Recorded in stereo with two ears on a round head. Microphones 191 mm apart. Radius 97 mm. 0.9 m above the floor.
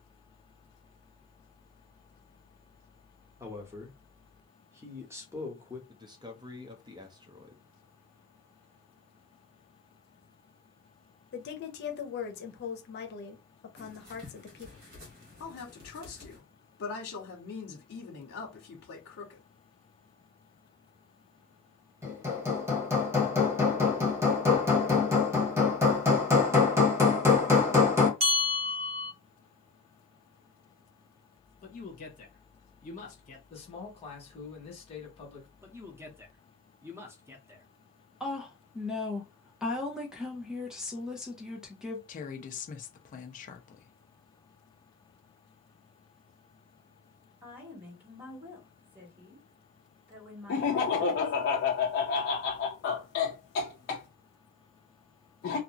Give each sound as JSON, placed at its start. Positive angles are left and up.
{"t": 3.4, "sound": "a man speaking", "side_deg": -10, "distance_m": 0.7}
{"t": 5.9, "sound": "a man speaking", "side_deg": -20, "distance_m": 0.6}
{"t": 11.3, "sound": "a woman speaking", "side_deg": 50, "distance_m": 0.8}
{"t": 13.8, "sound": "writing", "side_deg": -50, "distance_m": 1.2}
{"t": 15.4, "sound": "a woman speaking", "side_deg": 70, "distance_m": 1.3}
{"t": 22.0, "sound": "hammering", "side_deg": -15, "distance_m": 1.0}
{"t": 28.2, "sound": "a bell", "side_deg": -30, "distance_m": 0.6}
{"t": 31.6, "sound": "a man speaking", "side_deg": 40, "distance_m": 1.1}
{"t": 33.5, "sound": "a man speaking", "side_deg": 30, "distance_m": 1.6}
{"t": 35.6, "sound": "a man speaking", "side_deg": -10, "distance_m": 0.7}
{"t": 38.2, "sound": "a woman speaking", "side_deg": -5, "distance_m": 0.9}
{"t": 42.1, "sound": "a woman speaking", "side_deg": 40, "distance_m": 0.7}
{"t": 47.4, "sound": "a woman speaking", "side_deg": -10, "distance_m": 1.5}
{"t": 50.5, "sound": "laughter", "side_deg": 55, "distance_m": 0.6}